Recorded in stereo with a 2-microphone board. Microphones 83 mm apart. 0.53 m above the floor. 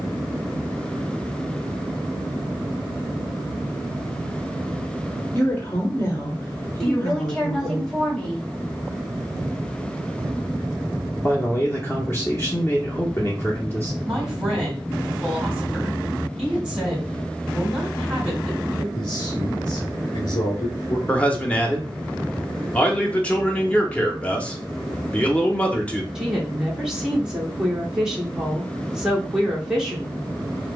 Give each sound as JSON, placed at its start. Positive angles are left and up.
{"t": 5.3, "sound": "a woman speaking", "side_deg": 20, "distance_m": 1.4}
{"t": 6.8, "sound": "a woman speaking", "side_deg": 5, "distance_m": 1.8}
{"t": 11.2, "sound": "a man speaking", "side_deg": 30, "distance_m": 0.9}
{"t": 14.1, "sound": "a man speaking", "side_deg": -10, "distance_m": 2.5}
{"t": 18.9, "sound": "a man speaking", "side_deg": 55, "distance_m": 1.1}
{"t": 21.1, "sound": "a man speaking", "side_deg": 15, "distance_m": 0.9}
{"t": 26.1, "sound": "a woman speaking", "side_deg": -10, "distance_m": 1.4}